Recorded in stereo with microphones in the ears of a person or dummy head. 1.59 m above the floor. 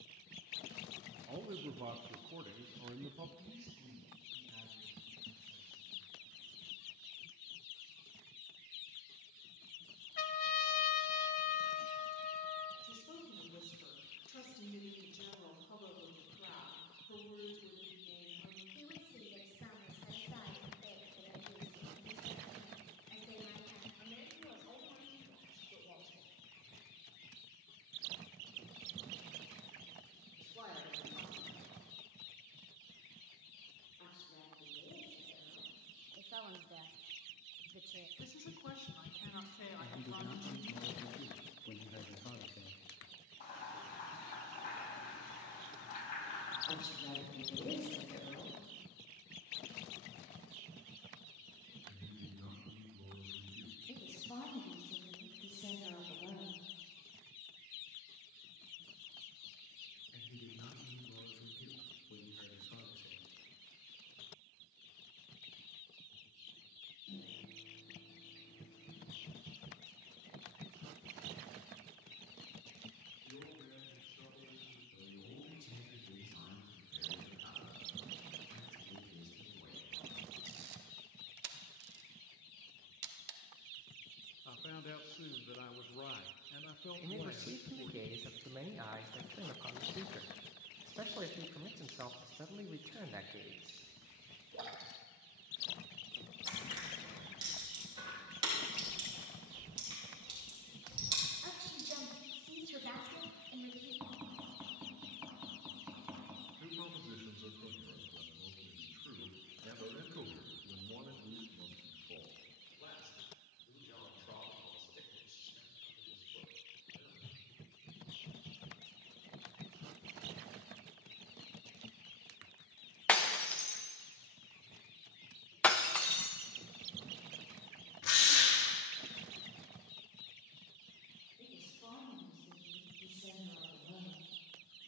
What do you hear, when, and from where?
1.3 s a man speaking: 25° right (ahead or behind), 0.6 m
3.4 s a man speaking: 45° right (ahead or behind), 6 m
10.2 s a trumpet: 45° left (ahead or behind), 0.9 m
12.8 s a woman speaking: 55° left (ahead or behind), 4 m
18.8 s a woman speaking: 15° left (ahead or behind), 3.5 m
24.0 s a woman speaking: centre (ahead or behind), 5.5 m
30.4 s a man speaking: 25° right (ahead or behind), 4.5 m
34.0 s a woman speaking: 55° left (ahead or behind), 4.5 m
36.2 s a woman speaking: 35° right (ahead or behind), 0.5 m
38.2 s a woman speaking: 80° left, 1.6 m
39.8 s a man speaking: 35° left (ahead or behind), 1.0 m
43.4 s boiling: 40° left (ahead or behind), 6.5 m
46.7 s a woman speaking: 20° left (ahead or behind), 3 m
51.9 s a man speaking: 80° right, 2.0 m
53.9 s a woman speaking: 10° left (ahead or behind), 2 m
60.1 s a man speaking: 75° left (ahead or behind), 1.8 m
67.1 s a microwave: 75° left (ahead or behind), 6.5 m
73.2 s a man speaking: 75° left (ahead or behind), 5 m
74.9 s a man speaking: 70° left (ahead or behind), 6.5 m
80.5 s a camera shutter: 65° right (ahead or behind), 0.9 m
84.5 s a man speaking: 50° left (ahead or behind), 0.7 m
87.0 s a man speaking: 15° right (ahead or behind), 0.7 m
93.7 s a pop: 60° right (ahead or behind), 2.5 m
96.5 s crushing: 30° right (ahead or behind), 3.5 m
101.4 s a woman speaking: 70° right (ahead or behind), 2 m
104.0 s tapping: 15° right (ahead or behind), 2 m
106.6 s a man speaking: 70° right (ahead or behind), 1.9 m
112.7 s a man speaking: 50° left (ahead or behind), 4.5 m
117.2 s a whoosh: 10° left (ahead or behind), 0.7 m
123.1 s breaking glass: 5° left (ahead or behind), 0.9 m
128.0 s a drill: 65° left (ahead or behind), 1.3 m
131.4 s a woman speaking: 20° left (ahead or behind), 5.5 m